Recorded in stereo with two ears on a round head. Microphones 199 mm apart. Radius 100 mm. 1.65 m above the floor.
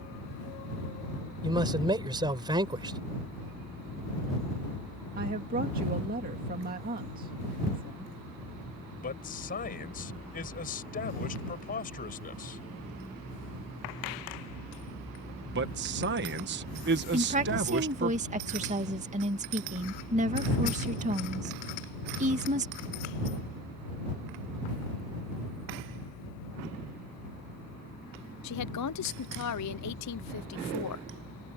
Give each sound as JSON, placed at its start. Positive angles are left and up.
{"t": 1.4, "sound": "a man speaking", "side_deg": -20}
{"t": 5.2, "sound": "a woman speaking", "side_deg": -40}
{"t": 8.9, "sound": "a man speaking", "side_deg": 40}
{"t": 15.5, "sound": "a man speaking", "side_deg": -50}
{"t": 17.1, "sound": "a woman speaking", "side_deg": -30}
{"t": 28.4, "sound": "a woman speaking", "side_deg": 80}